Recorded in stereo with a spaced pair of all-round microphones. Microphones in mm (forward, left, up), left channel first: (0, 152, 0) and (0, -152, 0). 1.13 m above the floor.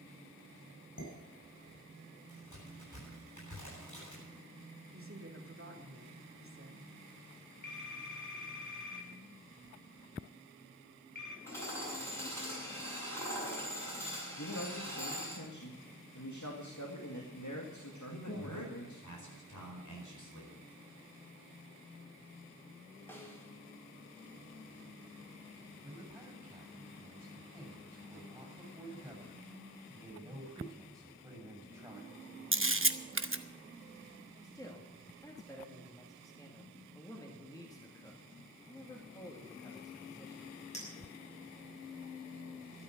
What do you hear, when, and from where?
1.0 s dishes clattering: 85° left, 4.5 m
2.3 s a crack: 75° left (ahead or behind), 9.5 m
4.9 s a woman speaking: 45° right (ahead or behind), 2.5 m
7.6 s a phone ringing: 75° left (ahead or behind), 3.5 m
11.5 s hammering: 10° left (ahead or behind), 9 m
14.4 s a man speaking: 70° left (ahead or behind), 2.0 m
18.1 s a man speaking: 80° left, 4.5 m
23.1 s a snare drum: 5° left (ahead or behind), 3.5 m
25.8 s a man speaking: 10° right (ahead or behind), 7.5 m
32.5 s a camera shutter: 45° right (ahead or behind), 0.9 m
34.4 s a man speaking: 10° left (ahead or behind), 2.5 m
40.7 s a clink: 20° left (ahead or behind), 6 m